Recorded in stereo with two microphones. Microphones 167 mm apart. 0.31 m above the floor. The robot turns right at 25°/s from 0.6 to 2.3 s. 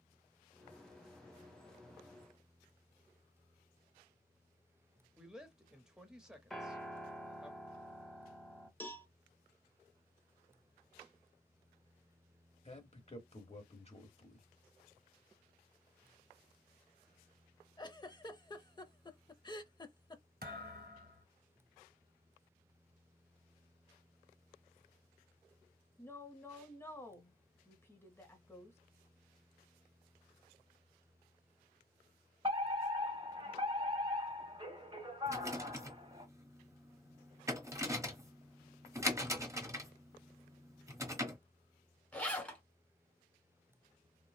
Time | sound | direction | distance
5.2 | a woman speaking | 5° right (ahead or behind) | 0.8 m
6.5 | a piano | centre (ahead or behind) | 0.8 m
8.8 | a cowbell | 10° left (ahead or behind) | 0.7 m
12.7 | a man speaking | 40° left (ahead or behind) | 1.3 m
17.8 | a giggle | 25° left (ahead or behind) | 0.6 m
20.4 | a thud | 70° right (ahead or behind) | 1.4 m
26.0 | a woman speaking | 15° left (ahead or behind) | 1.3 m
32.4 | a fire alarm | 30° right (ahead or behind) | 2.5 m
35.3 | a rattle | 20° right (ahead or behind) | 1.0 m
42.1 | a zipper | 10° left (ahead or behind) | 1.4 m